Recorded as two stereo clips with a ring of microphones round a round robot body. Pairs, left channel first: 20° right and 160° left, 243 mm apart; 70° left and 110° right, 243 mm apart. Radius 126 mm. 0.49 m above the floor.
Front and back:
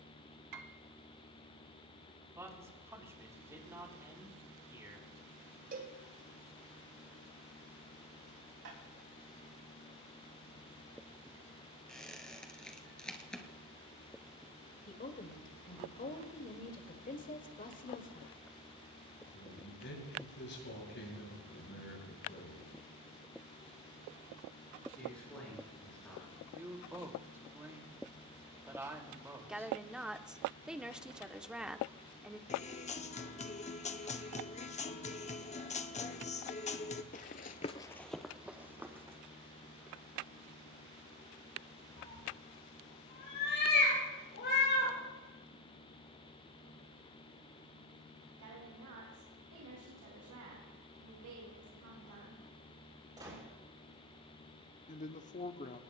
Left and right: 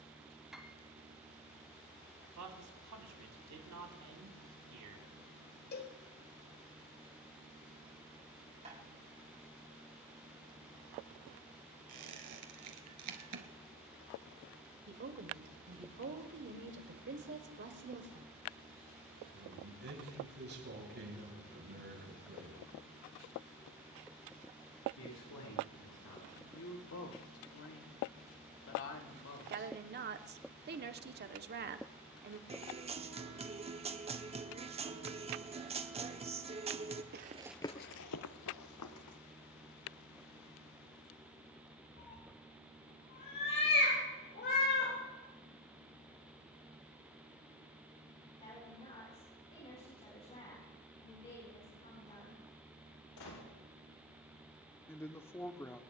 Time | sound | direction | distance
0.5 | a piano | 160° left | 1.2 m
2.4 | a man speaking | 125° right | 4 m
5.7 | a cowbell | 110° left | 2.5 m
8.7 | tapping | 175° right | 7 m
11.9 | a squeak | 110° right | 1.8 m
14.9 | a woman speaking | 75° right | 2 m
19.3 | a man speaking | 65° right | 7.5 m
25.0 | a man speaking | 65° left | 9.5 m
26.5 | a woman speaking | 80° left | 2 m
29.5 | a woman speaking | 115° right | 1.0 m
32.5 | a guitar | 65° right | 0.8 m
37.1 | running footsteps | 75° right | 0.7 m
42.0 | a cat meowing | 25° left | 8.5 m
48.4 | a woman speaking | 130° left | 4.5 m
53.2 | a gunshot | 85° left | 7.5 m
54.9 | a woman speaking | 5° right | 0.8 m